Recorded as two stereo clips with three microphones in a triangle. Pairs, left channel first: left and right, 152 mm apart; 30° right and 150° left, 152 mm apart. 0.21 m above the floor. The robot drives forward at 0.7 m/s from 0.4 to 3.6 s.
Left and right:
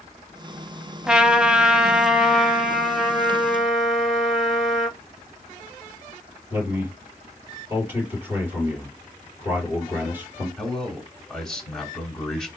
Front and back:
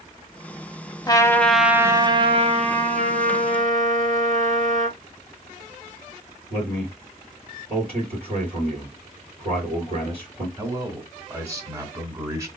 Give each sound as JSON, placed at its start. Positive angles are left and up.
{"t": 1.1, "sound": "a trumpet", "azimuth_deg": -10, "distance_m": 0.6}
{"t": 6.5, "sound": "a man speaking", "azimuth_deg": -165, "distance_m": 3.0}
{"t": 10.6, "sound": "a man speaking", "azimuth_deg": 170, "distance_m": 1.4}